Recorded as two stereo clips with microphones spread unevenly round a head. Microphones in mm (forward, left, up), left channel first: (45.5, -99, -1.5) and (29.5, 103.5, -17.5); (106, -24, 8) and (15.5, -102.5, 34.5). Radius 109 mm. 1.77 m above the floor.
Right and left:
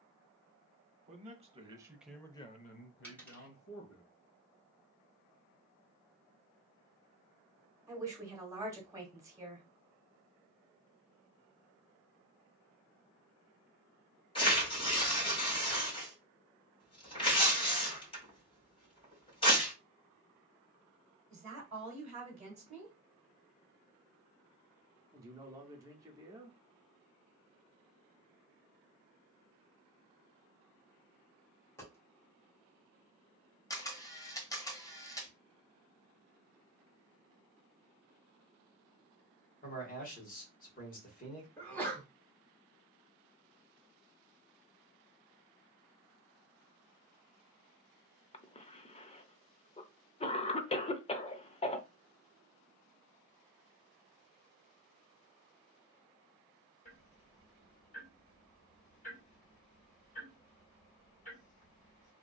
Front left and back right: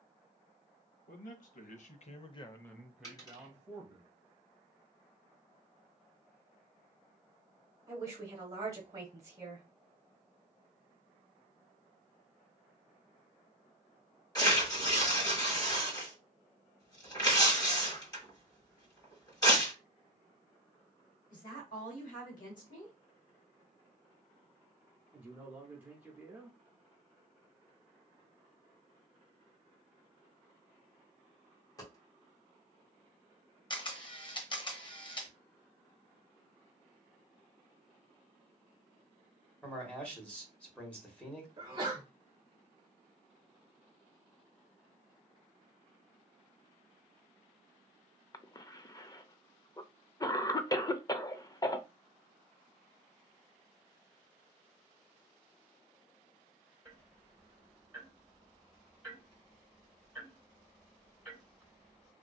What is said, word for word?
But next day she came again and paid down four bid. I wish we had a large acquaintance here. Is that all you have against me? And you no longer drink your beer? From our ashes springs the phoenix.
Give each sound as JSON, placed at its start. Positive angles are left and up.
{"t": 1.1, "sound": "a man speaking", "azimuth_deg": 40, "distance_m": 1.1}
{"t": 3.0, "sound": "a dropped coin", "azimuth_deg": -20, "distance_m": 1.6}
{"t": 7.9, "sound": "a woman speaking", "azimuth_deg": 170, "distance_m": 0.9}
{"t": 14.3, "sound": "tearing paper", "azimuth_deg": -20, "distance_m": 1.6}
{"t": 21.3, "sound": "a woman speaking", "azimuth_deg": 40, "distance_m": 1.5}
{"t": 25.1, "sound": "a man speaking", "azimuth_deg": 165, "distance_m": 0.6}
{"t": 31.8, "sound": "a dropped coin", "azimuth_deg": -20, "distance_m": 1.3}
{"t": 33.7, "sound": "a camera shutter", "azimuth_deg": -10, "distance_m": 0.9}
{"t": 39.6, "sound": "a man speaking", "azimuth_deg": -45, "distance_m": 1.5}
{"t": 41.6, "sound": "a sneeze", "azimuth_deg": -160, "distance_m": 0.8}
{"t": 48.3, "sound": "a cough", "azimuth_deg": -25, "distance_m": 0.6}
{"t": 56.9, "sound": "ticking", "azimuth_deg": -50, "distance_m": 1.8}